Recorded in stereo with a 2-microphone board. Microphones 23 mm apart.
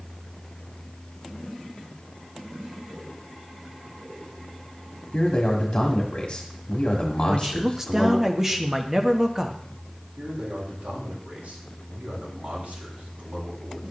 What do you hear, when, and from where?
5.1 s a man speaking: 40° left (ahead or behind), 1.8 m
7.3 s a man speaking: 15° right (ahead or behind), 1.1 m
10.2 s a man speaking: 85° right, 6.5 m